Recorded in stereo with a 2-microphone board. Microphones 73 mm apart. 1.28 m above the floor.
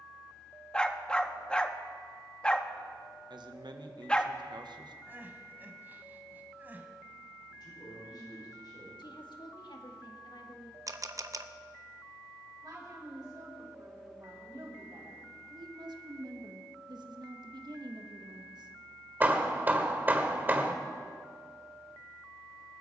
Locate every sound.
0.7 s a dog barking: 10° left (ahead or behind), 0.7 m
3.3 s a man speaking: 75° right (ahead or behind), 1.3 m
5.1 s crying: 30° right (ahead or behind), 1.5 m
7.5 s a man speaking: 65° left (ahead or behind), 5.5 m
9.0 s a woman speaking: 80° left, 1.9 m
10.9 s a camera shutter: 50° right (ahead or behind), 0.6 m
12.6 s a woman speaking: 65° right (ahead or behind), 7.5 m
15.5 s a woman speaking: 70° right (ahead or behind), 1.2 m
19.2 s hammering: 25° right (ahead or behind), 1.3 m